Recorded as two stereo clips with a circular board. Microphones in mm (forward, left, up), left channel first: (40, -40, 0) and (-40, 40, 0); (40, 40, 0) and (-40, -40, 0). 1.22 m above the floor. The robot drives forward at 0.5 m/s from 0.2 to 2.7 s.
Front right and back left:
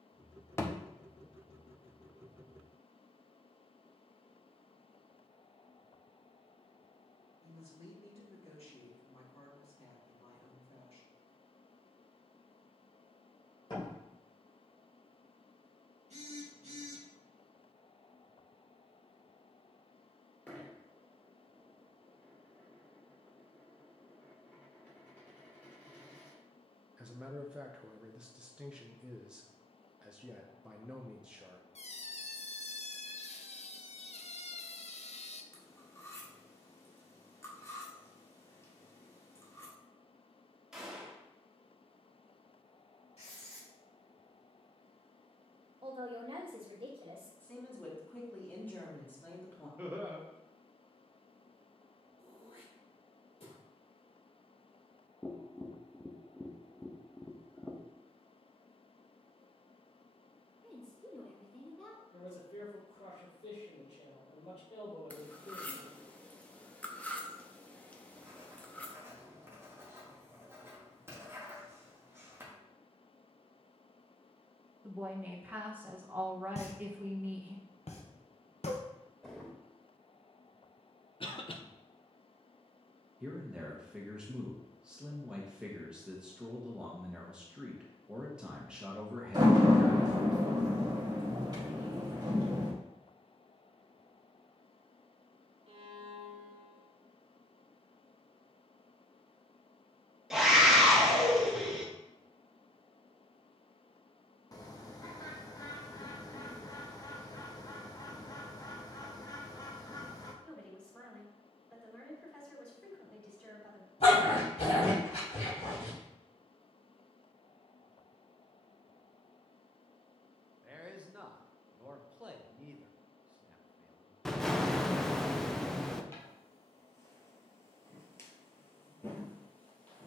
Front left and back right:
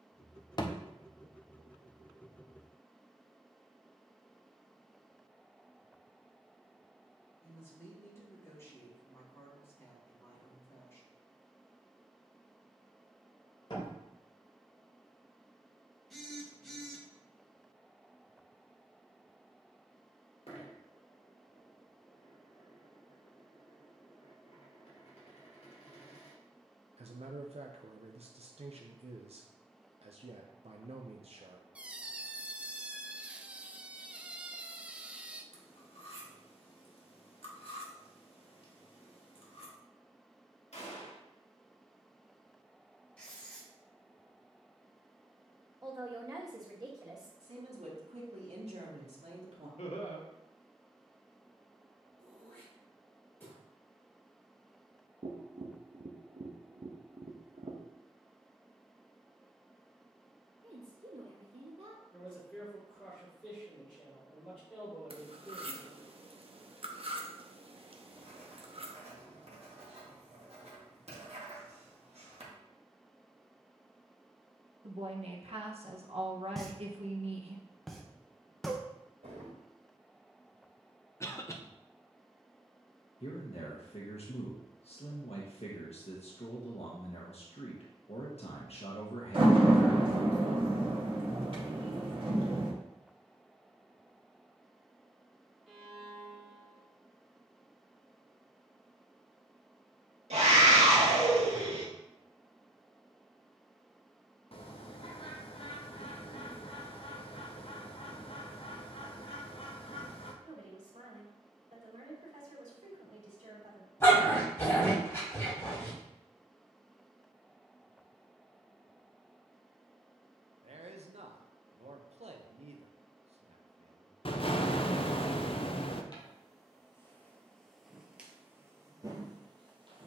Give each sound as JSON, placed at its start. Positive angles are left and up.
{"t": 0.6, "sound": "a thud", "azimuth_deg": 15, "distance_m": 0.7}
{"t": 7.4, "sound": "a woman speaking", "azimuth_deg": -20, "distance_m": 2.5}
{"t": 13.7, "sound": "a door slam", "azimuth_deg": 0, "distance_m": 3.0}
{"t": 16.1, "sound": "a phone buzzing", "azimuth_deg": 135, "distance_m": 1.9}
{"t": 20.5, "sound": "a dropped coin", "azimuth_deg": 30, "distance_m": 3.0}
{"t": 27.0, "sound": "a man speaking", "azimuth_deg": -145, "distance_m": 0.6}
{"t": 31.8, "sound": "a squeak", "azimuth_deg": -55, "distance_m": 0.5}
{"t": 35.5, "sound": "cutlery clinking", "azimuth_deg": 20, "distance_m": 1.4}
{"t": 40.7, "sound": "a gunshot", "azimuth_deg": 50, "distance_m": 1.5}
{"t": 43.2, "sound": "writing", "azimuth_deg": -35, "distance_m": 3.0}
{"t": 45.8, "sound": "a man speaking", "azimuth_deg": 170, "distance_m": 2.0}
{"t": 47.4, "sound": "a woman speaking", "azimuth_deg": -120, "distance_m": 2.5}
{"t": 49.8, "sound": "laughter", "azimuth_deg": 65, "distance_m": 1.5}
{"t": 52.2, "sound": "throat clearing", "azimuth_deg": -25, "distance_m": 3.5}
{"t": 55.2, "sound": "tapping", "azimuth_deg": -120, "distance_m": 0.9}
{"t": 60.6, "sound": "a woman speaking", "azimuth_deg": -130, "distance_m": 2.5}
{"t": 62.1, "sound": "a man speaking", "azimuth_deg": -30, "distance_m": 3.0}
{"t": 65.1, "sound": "cutlery clinking", "azimuth_deg": -120, "distance_m": 0.8}
{"t": 68.1, "sound": "writing", "azimuth_deg": -155, "distance_m": 1.4}
{"t": 74.8, "sound": "a woman speaking", "azimuth_deg": -150, "distance_m": 1.3}
{"t": 76.5, "sound": "a pop", "azimuth_deg": -45, "distance_m": 0.9}
{"t": 79.2, "sound": "a drawer", "azimuth_deg": -130, "distance_m": 3.0}
{"t": 81.2, "sound": "a cough", "azimuth_deg": -15, "distance_m": 0.9}
{"t": 83.2, "sound": "a man speaking", "azimuth_deg": 55, "distance_m": 1.3}
{"t": 89.3, "sound": "a door slam", "azimuth_deg": -175, "distance_m": 1.8}
{"t": 95.7, "sound": "a violin", "azimuth_deg": 140, "distance_m": 1.8}
{"t": 100.3, "sound": "a scream", "azimuth_deg": -140, "distance_m": 2.0}
{"t": 104.5, "sound": "a bird", "azimuth_deg": 10, "distance_m": 0.9}
{"t": 110.4, "sound": "a woman speaking", "azimuth_deg": -125, "distance_m": 3.0}
{"t": 114.0, "sound": "a dog barking", "azimuth_deg": -20, "distance_m": 3.5}
{"t": 120.6, "sound": "a man speaking", "azimuth_deg": -145, "distance_m": 0.8}
{"t": 124.2, "sound": "an explosion", "azimuth_deg": 40, "distance_m": 0.6}
{"t": 126.1, "sound": "footsteps", "azimuth_deg": 15, "distance_m": 1.7}